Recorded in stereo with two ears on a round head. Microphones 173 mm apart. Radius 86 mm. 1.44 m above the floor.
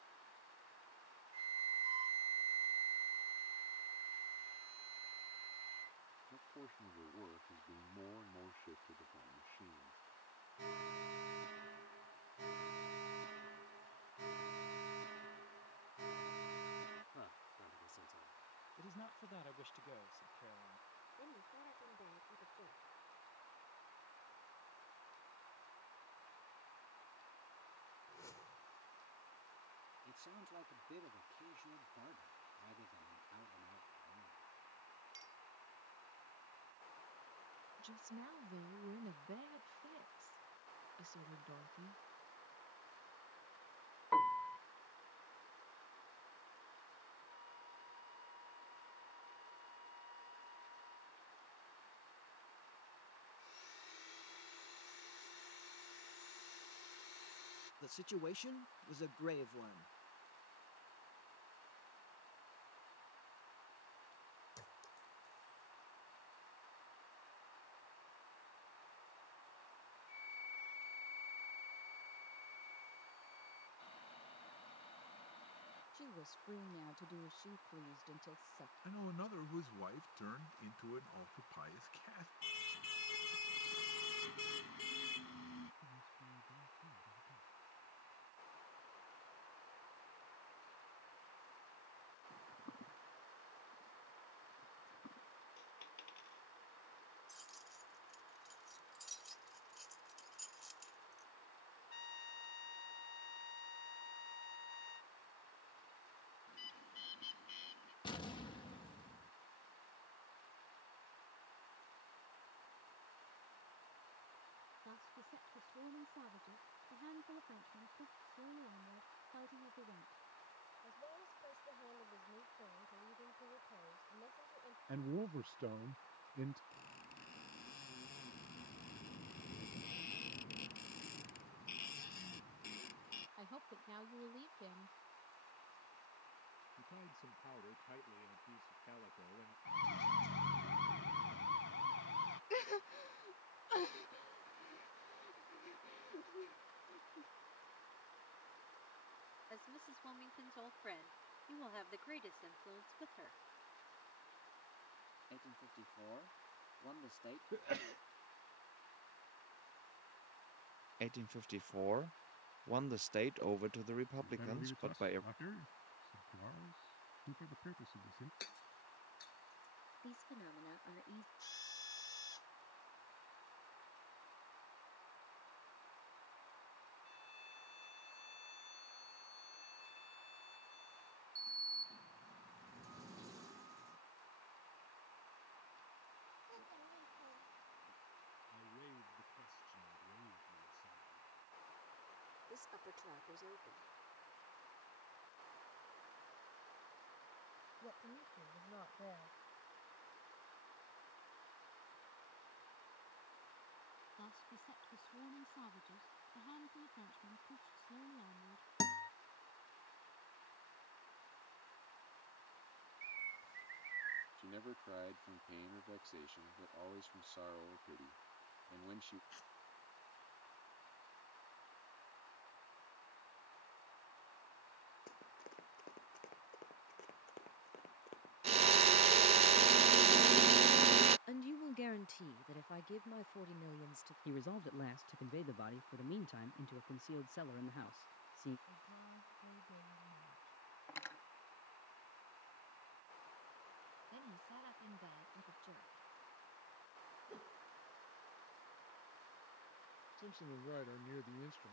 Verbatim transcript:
What portion of your work is being more and more shifted upon machine? Huh, time to go sometime. It is not for that I wish to go, said Caroline. Then he sat up in bed with a book. It sounds like a bit of occasional barter, rather than an out-and-out plan. Just now, though, we're in a bad fix, asserted Dorothy. The situation was a grave one. She was free now to do as she pleased until supper. I know another whose wife turned into an ultra-pious Catholic. You must be very fond of the book. Thus, beset with swarming savages, the handful of Frenchmen pushed slowly onward, fighting as they went. As Wallace pressed the hand of his new friend to leave him to repose, a messenger in and Wolverstone in I hope that now you will leave him. He tied some powder tightly in a piece of calico and As Missus Wilmington's old friend, you will have the greatest influence with her. eighteen fifty-four, won the state. eighteen fifty-four, won the state over to the Republicans, but by a... Doctor, some quarrels? Who for the purpose of this... In These phenomena are easy... I waved the question gravely aside. This upper trap was open. Yet Dmitri was not there. Thus, beset with swarming savages, the handful of Frenchmen pushed slowly onward. She never cried from pain or vexation, but always from sorrow or pity. And when she... And you will guarantee that if I give my forty millions to... He resolved at last to convey the body for the meantime into a concealed cellar in the house. See... A dry, gray day in March. Then he sat up in bed with a jerk. Simpson and Wright are near the instrument.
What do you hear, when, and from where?
1.3 s a flute: 30° right (ahead or behind)
6.3 s a man speaking: 10° left (ahead or behind)
10.6 s an alarm: 60° right (ahead or behind)
17.1 s a man speaking: 65° left (ahead or behind)
18.8 s a man speaking: 35° left (ahead or behind)
21.2 s a woman speaking: 50° left (ahead or behind)
28.1 s a whoosh: 15° left (ahead or behind)
30.1 s a man speaking: 50° right (ahead or behind)
35.1 s a clink: 20° right (ahead or behind)
37.8 s a woman speaking: 65° right (ahead or behind)
44.1 s a piano: 5° left (ahead or behind)
47.3 s a flute: 75° left (ahead or behind)
53.4 s a blender: 85° left
57.8 s a man speaking: 80° left
64.6 s a clink: 20° left (ahead or behind)
70.1 s a flute: 35° left (ahead or behind)
73.8 s boiling: 30° left (ahead or behind)
75.9 s a woman speaking: 20° left (ahead or behind)
78.8 s a man speaking: 90° left
82.4 s a car horn: 85° left
85.8 s a man speaking: 85° left
92.3 s footsteps: 70° left (ahead or behind)
95.6 s a dropped coin: 55° left (ahead or behind)
97.3 s keys jangling: centre (ahead or behind)
101.9 s a trumpet: 65° left (ahead or behind)
106.5 s a bird: 80° left
108.0 s an explosion: 25° left (ahead or behind)
114.8 s a woman speaking: 65° right (ahead or behind)
120.8 s a woman speaking: 25° left (ahead or behind)
124.9 s a man speaking: 45° right (ahead or behind)
126.7 s a squeak: 50° left (ahead or behind)
133.4 s a woman speaking: 20° right (ahead or behind)
136.8 s a man speaking: 45° left (ahead or behind)
139.7 s a siren: 60° left (ahead or behind); by 142.4 s 65° left (ahead or behind)
142.5 s a gasp: 40° left (ahead or behind)
149.5 s a woman speaking: 5° left (ahead or behind)
155.3 s a man speaking: 30° left (ahead or behind)
157.5 s a sneeze: 55° right (ahead or behind)
161.0 s a man speaking: 40° right (ahead or behind)
164.2 s a man speaking: 60° left (ahead or behind)
168.4 s hammering: 50° left (ahead or behind)
170.0 s a woman speaking: 55° left (ahead or behind)
171.4 s a drill: 20° left (ahead or behind)
177.0 s a violin: 30° left (ahead or behind)
181.3 s a sliding door: 20° right (ahead or behind)
186.5 s a child speaking: 70° right (ahead or behind)
188.5 s a man speaking: 50° left (ahead or behind)
192.5 s a woman speaking: 20° right (ahead or behind)
197.8 s a woman speaking: 15° left (ahead or behind)
204.2 s a woman speaking: 25° left (ahead or behind)
208.8 s a guitar: 15° left (ahead or behind)
213.0 s a bird: 65° right (ahead or behind)
214.4 s a man speaking: 30° right (ahead or behind)
219.3 s tearing paper: 80° left
225.1 s running footsteps: 45° left (ahead or behind); by 229.4 s 35° left (ahead or behind)
228.4 s a drill: 30° right (ahead or behind)
231.3 s a woman speaking: 40° left (ahead or behind)
234.2 s a man speaking: 65° left (ahead or behind)
238.7 s a woman speaking: 85° left
240.9 s cutlery clinking: 15° left (ahead or behind)
244.1 s a woman speaking: 80° right
247.3 s a whoosh: 5° right (ahead or behind)
250.2 s a man speaking: 45° left (ahead or behind)